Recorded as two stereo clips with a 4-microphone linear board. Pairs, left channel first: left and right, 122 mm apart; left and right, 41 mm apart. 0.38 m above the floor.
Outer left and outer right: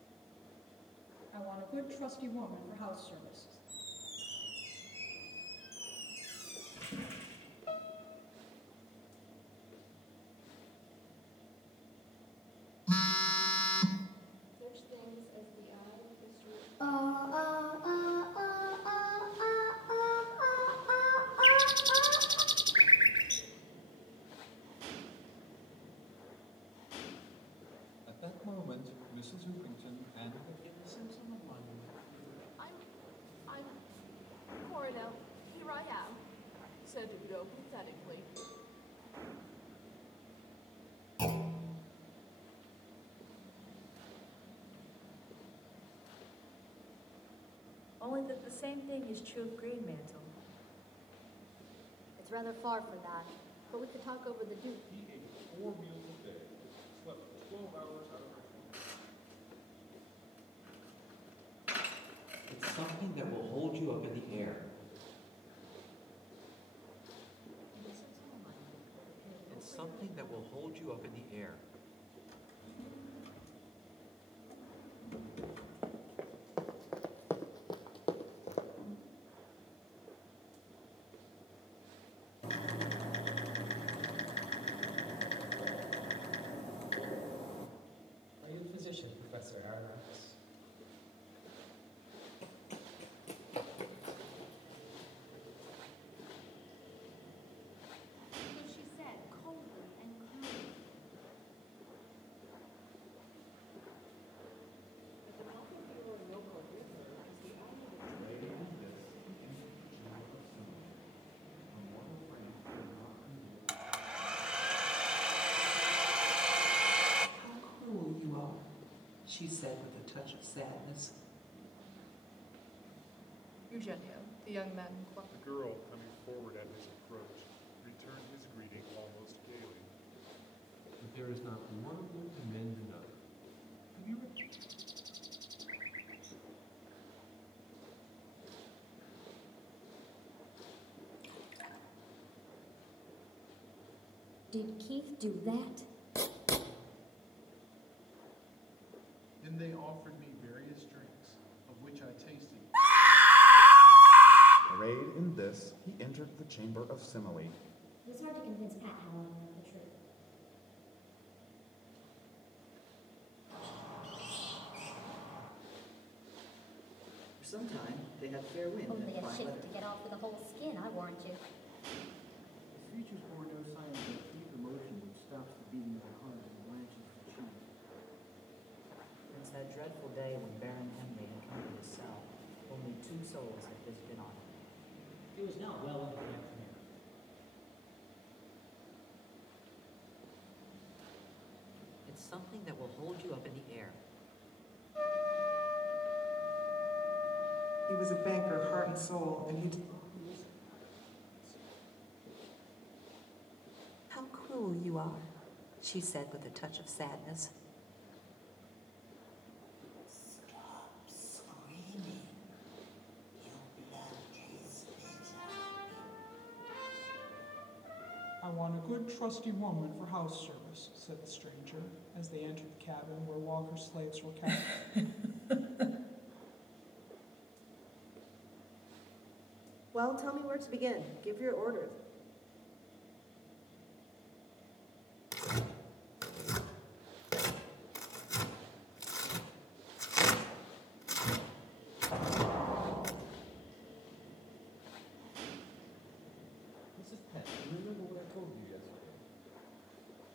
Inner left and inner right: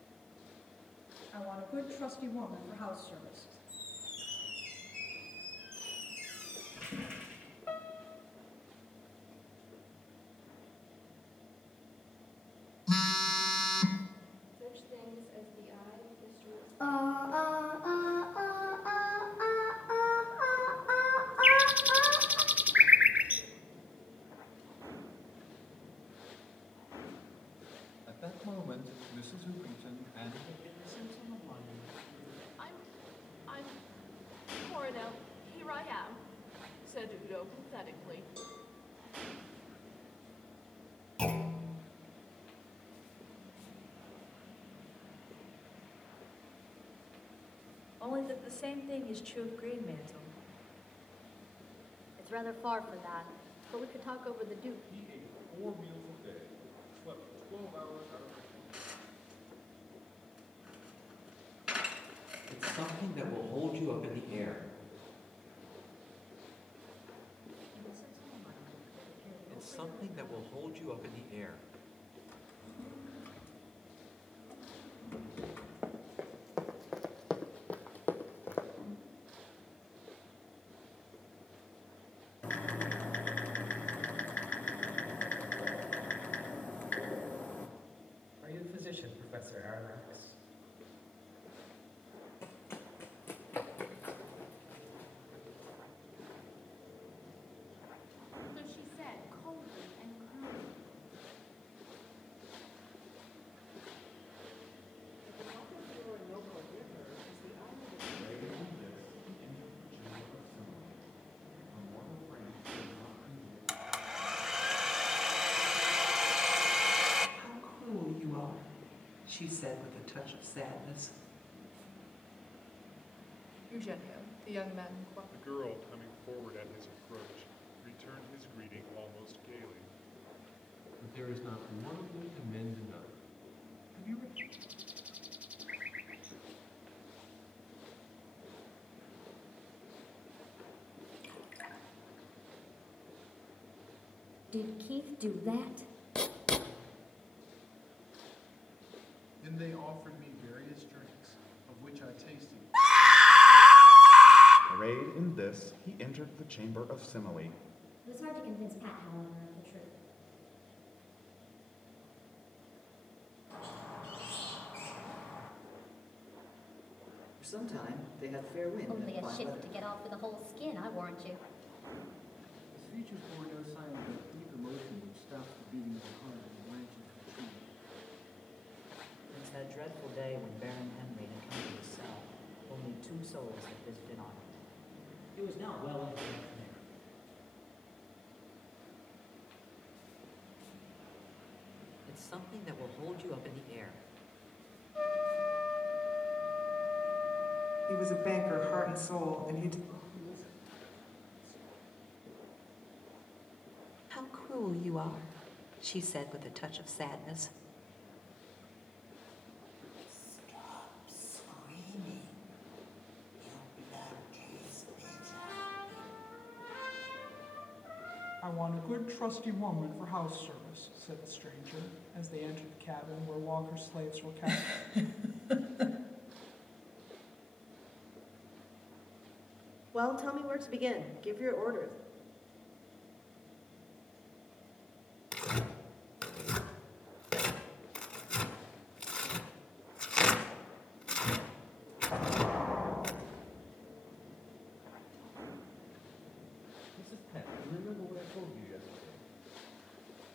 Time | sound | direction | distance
1.3 | a woman speaking | 70° left (ahead or behind) | 5 m
3.7 | a squeak | 20° left (ahead or behind) | 2 m
7.7 | a piano | 60° left (ahead or behind) | 1.0 m
12.9 | a phone buzzing | 10° left (ahead or behind) | 1.3 m
14.6 | a woman speaking | 50° left (ahead or behind) | 6 m
16.8 | singing | 45° left (ahead or behind) | 3.5 m
21.4 | a bird | 40° right (ahead or behind) | 0.9 m
28.1 | a man speaking | 60° left (ahead or behind) | 2.5 m
30.6 | a woman speaking | 60° left (ahead or behind) | 3.5 m
32.6 | a woman speaking | 35° left (ahead or behind) | 1.3 m
38.4 | a cowbell | 25° left (ahead or behind) | 5 m
41.2 | a clunk | 35° left (ahead or behind) | 2.5 m
48.0 | a woman speaking | 20° left (ahead or behind) | 1.5 m
52.2 | a woman speaking | 35° right (ahead or behind) | 0.9 m
54.9 | a man speaking | 5° right (ahead or behind) | 2 m
58.7 | dishes clattering | 15° right (ahead or behind) | 3 m
62.5 | a man speaking | 55° left (ahead or behind) | 8.5 m
67.8 | a woman speaking | 20° right (ahead or behind) | 3.5 m
69.5 | a man speaking | 5° right (ahead or behind) | 1.2 m
72.3 | a drawer | 70° left (ahead or behind) | 2.5 m
75.4 | running footsteps | 25° right (ahead or behind) | 2 m
78.8 | knocking | 20° left (ahead or behind) | 6 m
82.4 | typing on a keyboard | 60° left (ahead or behind) | 3 m
88.4 | a man speaking | 40° right (ahead or behind) | 1.7 m
92.4 | running footsteps | 80° left | 1.5 m
98.5 | a woman speaking | 50° left (ahead or behind) | 2.5 m
105.3 | a woman speaking | 80° left | 5.5 m
108.1 | a man speaking | 40° left (ahead or behind) | 3.5 m
113.7 | a blender | 10° right (ahead or behind) | 0.8 m
117.4 | a woman speaking | 40° left (ahead or behind) | 4 m
123.7 | a woman speaking | centre (ahead or behind) | 1.2 m
125.3 | a man speaking | 30° left (ahead or behind) | 1.1 m
131.0 | a man speaking | 40° left (ahead or behind) | 3 m
134.4 | a bird | 35° right (ahead or behind) | 0.9 m
141.2 | dripping | 45° left (ahead or behind) | 2 m
144.5 | a woman speaking | 35° right (ahead or behind) | 1.2 m
146.2 | writing | 25° left (ahead or behind) | 0.9 m
149.4 | a man speaking | 10° right (ahead or behind) | 3 m
152.7 | a scream | 15° right (ahead or behind) | 0.8 m
154.7 | a man speaking | 30° left (ahead or behind) | 0.9 m
158.0 | a woman speaking | 60° left (ahead or behind) | 6.5 m
163.5 | a squeak | 85° left | 4 m
167.4 | a man speaking | centre (ahead or behind) | 4 m
168.9 | a woman speaking | 20° left (ahead or behind) | 1.9 m
172.8 | a man speaking | 20° right (ahead or behind) | 2.5 m
179.3 | a man speaking | 20° left (ahead or behind) | 1.3 m
185.4 | a man speaking | 70° left (ahead or behind) | 4 m
192.1 | a man speaking | 5° right (ahead or behind) | 1.3 m
194.9 | a trumpet | 5° left (ahead or behind) | 0.8 m
197.9 | a woman speaking | 50° left (ahead or behind) | 3 m
199.9 | a man speaking | 50° left (ahead or behind) | 4 m
204.1 | a woman speaking | 20° left (ahead or behind) | 0.9 m
210.1 | whispering | 55° left (ahead or behind) | 8 m
215.0 | a trumpet | 40° left (ahead or behind) | 6 m
218.4 | a woman speaking | 65° left (ahead or behind) | 2 m
224.4 | a giggle | 20° right (ahead or behind) | 1.6 m
229.9 | a woman speaking | 20° right (ahead or behind) | 1.1 m
235.3 | tearing paper | 30° left (ahead or behind) | 1.4 m
242.1 | an explosion | 20° left (ahead or behind) | 3.5 m
247.0 | a man speaking | 45° left (ahead or behind) | 1.6 m